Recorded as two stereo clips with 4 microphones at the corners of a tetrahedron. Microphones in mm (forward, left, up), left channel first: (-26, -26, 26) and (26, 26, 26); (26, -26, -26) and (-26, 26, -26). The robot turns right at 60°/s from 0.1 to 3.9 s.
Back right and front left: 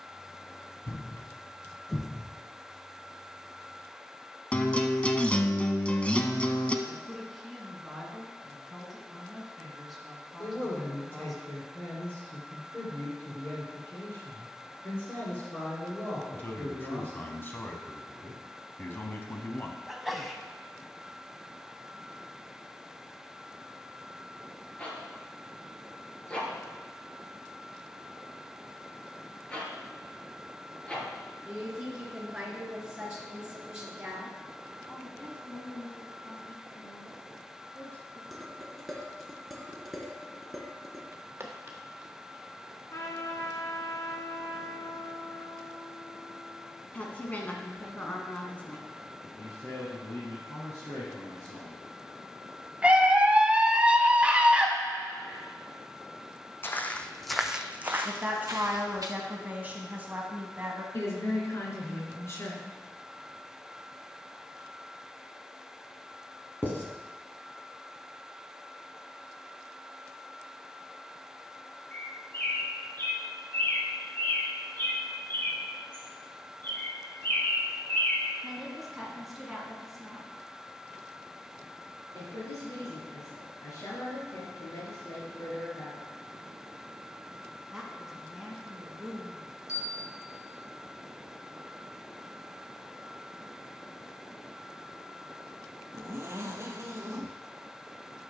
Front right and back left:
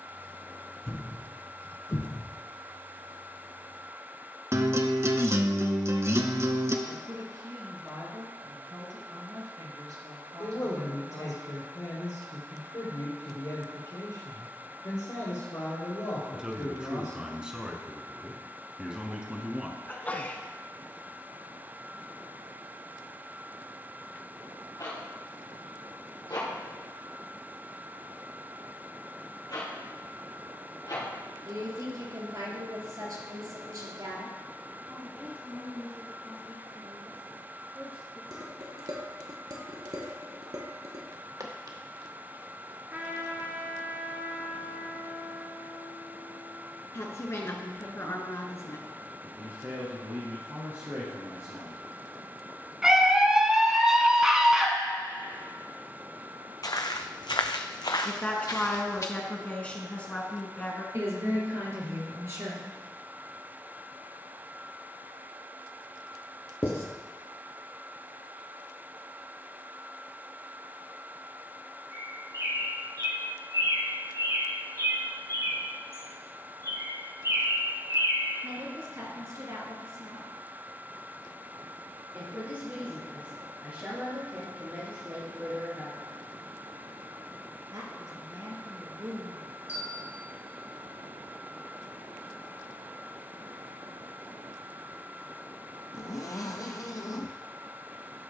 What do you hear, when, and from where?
0.9 s a thud: 120° right, 0.6 m; by 2.4 s 25° right, 0.6 m
4.5 s a guitar: 160° left, 0.7 m
6.9 s a woman speaking: 135° left, 2.5 m
10.4 s a man speaking: 80° right, 4 m
16.3 s a man speaking: 160° right, 1.2 m
19.9 s a sneeze: 40° right, 1.0 m
24.8 s a zipper: 65° right, 2.5 m
31.4 s a woman speaking: 120° left, 2.5 m
34.9 s a woman speaking: straight behind, 1.6 m
38.3 s dishes clattering: 135° left, 1.7 m
41.1 s footsteps: 95° left, 1.8 m; by 42.8 s 125° left, 2.5 m
42.9 s a trumpet: 170° right, 1.1 m
46.9 s a woman speaking: 75° right, 1.5 m
49.2 s a man speaking: 175° right, 2.5 m
52.8 s a scream: 75° left, 1.0 m
56.6 s footsteps: 75° right, 0.7 m; by 59.0 s straight ahead, 1.2 m
58.0 s a woman speaking: 5° left, 1.4 m
60.9 s a woman speaking: straight behind, 2.5 m
66.6 s writing: 85° right, 1.5 m
71.9 s a bird: 165° left, 3.5 m
78.4 s a woman speaking: 135° left, 2.5 m
82.1 s a woman speaking: 160° right, 3.5 m
87.7 s a woman speaking: 130° left, 2 m
89.7 s a bell: 90° right, 2.0 m
95.9 s a zipper: 5° right, 1.2 m